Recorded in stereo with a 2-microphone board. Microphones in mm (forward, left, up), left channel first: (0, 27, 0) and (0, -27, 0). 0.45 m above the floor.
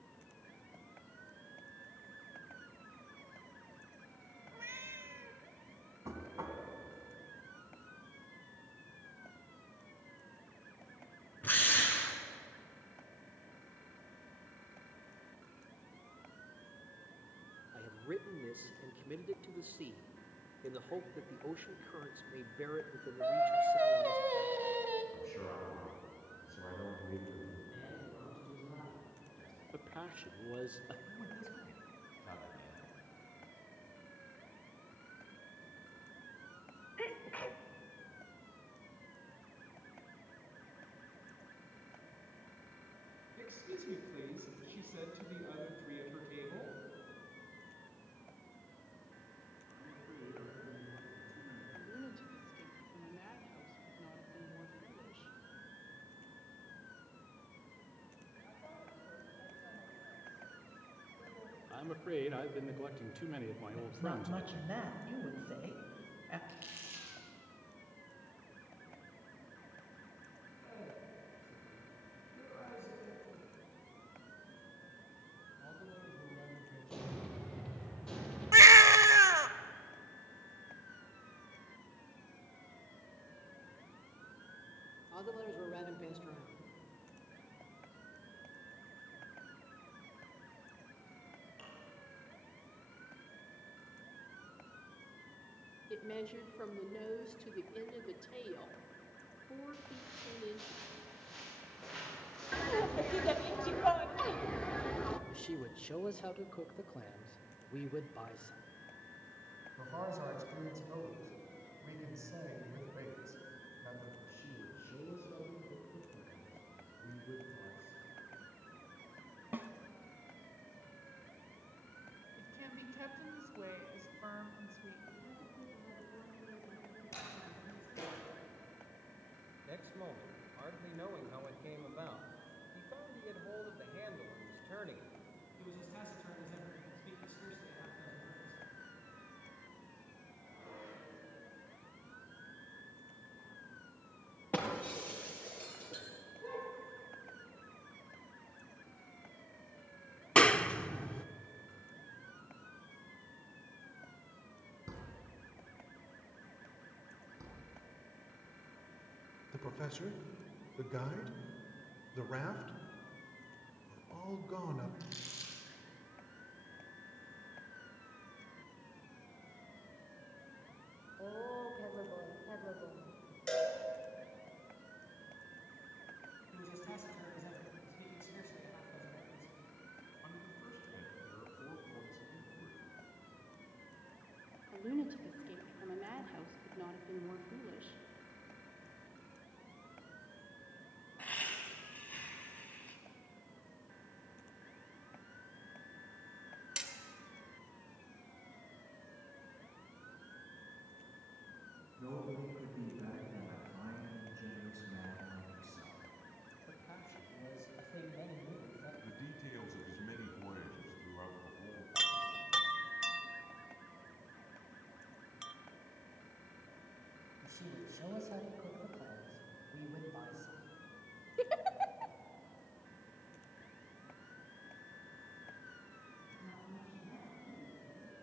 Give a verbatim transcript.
I have written this and committed it to the sea in the hope that the ocean currents may bear it within the reach of civilized. Sure, I will. So I don't believe to you. And you want to do as well. The passion was. A... Who is this guy? Father Dan. Excuse me, please, she said to the other three at her table. I'm afraid our only opportunity for Luna to escape from the madhouse could not have been more foolish. I'm afraid I've been neglecting too many of my old friends. Not much in that, you would say. After... Hey, your eyes are open. All the way to the other bridge. All the letters were read and passed around. It measured from the nose to the end of the tail, four feet ten inches. She would show us how to cook the clams. We would buy some. So far as our experience goes, we can say with Bates that the she would show us how to cook the clams. We would buy some. It can be kept in this way as firm and sweet. Next moment, hardly knowing how it came about, he found he had hold of the handle and was turning it. He was as taciturn as ever, speaking scarcely a half dozen words. The professor, the guide, the raft, were all gone up. Oh, peddler boy, peddler boy. He was as taciturn as ever, speaking scarcely a half dozen words. Under the first head, there are four points of inquiry. A lunatic escaped from a madhouse could not have been more foolish. Nobody could be better than a kind and generous man like yourself. The passion was a thing many knew and felt. The details of his many voyages throughout the whole... She would show us how to cook the clams. We would buy some.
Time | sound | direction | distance
4.5 | a cat meowing | 50° right (ahead or behind) | 0.7 m
6.0 | knocking | 75° right (ahead or behind) | 3 m
11.4 | a drill | 35° left (ahead or behind) | 2.5 m
17.7 | a man speaking | 30° right (ahead or behind) | 0.8 m
23.2 | singing | 40° right (ahead or behind) | 1.0 m
25.1 | a man speaking | 70° left (ahead or behind) | 7.5 m
27.6 | a man speaking | 10° left (ahead or behind) | 6 m
29.7 | a man speaking | 25° right (ahead or behind) | 0.8 m
31.1 | a man speaking | 70° left (ahead or behind) | 3 m
37.0 | a sneeze | 30° left (ahead or behind) | 1.1 m
43.4 | a woman speaking | 40° right (ahead or behind) | 3.5 m
49.7 | a man speaking | 65° right (ahead or behind) | 4.5 m
51.7 | a woman speaking | 15° left (ahead or behind) | 1.5 m
58.5 | a woman speaking | 45° left (ahead or behind) | 3 m
61.7 | a man speaking | 15° right (ahead or behind) | 1.1 m
63.8 | a woman speaking | 30° right (ahead or behind) | 2.5 m
66.5 | crumpling | 35° right (ahead or behind) | 7.5 m
70.6 | a man speaking | 50° left (ahead or behind) | 5 m
75.6 | a man speaking | 15° left (ahead or behind) | 2.5 m
76.9 | an explosion | 10° left (ahead or behind) | 4.5 m
78.5 | a baby crying | 75° right (ahead or behind) | 0.6 m
85.1 | a man speaking | 15° left (ahead or behind) | 1.5 m
91.6 | dishes clattering | 20° left (ahead or behind) | 7 m
95.9 | a woman speaking | 15° left (ahead or behind) | 0.9 m
99.7 | footsteps | centre (ahead or behind) | 9 m
102.5 | laughter | 20° left (ahead or behind) | 0.9 m
105.3 | a man speaking | 20° left (ahead or behind) | 0.7 m
109.8 | a man speaking | 70° right (ahead or behind) | 3 m
114.2 | a man speaking | 50° left (ahead or behind) | 5 m
119.5 | a snare drum | 40° right (ahead or behind) | 1.1 m
122.4 | a woman speaking | 60° right (ahead or behind) | 1.6 m
125.1 | a woman speaking | 40° left (ahead or behind) | 5 m
127.1 | a door slam | 65° left (ahead or behind) | 8.5 m
129.7 | a man speaking | 40° right (ahead or behind) | 1.6 m
135.6 | a man speaking | 25° left (ahead or behind) | 4.5 m
140.4 | dishes clattering | 60° right (ahead or behind) | 8.5 m
144.5 | breaking glass | 35° left (ahead or behind) | 3.5 m
150.3 | a clap | 20° left (ahead or behind) | 0.6 m
154.9 | a thud | 85° right | 4.5 m
159.5 | a man speaking | 10° left (ahead or behind) | 1.7 m
165.0 | crumpling | 85° left | 5.5 m
171.2 | a woman speaking | 20° left (ahead or behind) | 2 m
173.5 | a cowbell | 20° left (ahead or behind) | 4.5 m
176.5 | a man speaking | 50° left (ahead or behind) | 4 m
180.2 | a man speaking | 65° left (ahead or behind) | 3 m
184.7 | a woman speaking | 30° right (ahead or behind) | 1.1 m
191.2 | laughter | 30° left (ahead or behind) | 3 m
196.8 | hammering | 10° right (ahead or behind) | 2.5 m
202.0 | a man speaking | 65° right (ahead or behind) | 4 m
206.7 | a man speaking | 60° left (ahead or behind) | 2.5 m
209.0 | a man speaking | 75° left (ahead or behind) | 2.5 m
211.9 | a chime | 15° right (ahead or behind) | 0.7 m
217.4 | a man speaking | 70° right (ahead or behind) | 3 m
221.4 | a giggle | 15° left (ahead or behind) | 0.5 m
226.2 | a woman speaking | 35° left (ahead or behind) | 5.5 m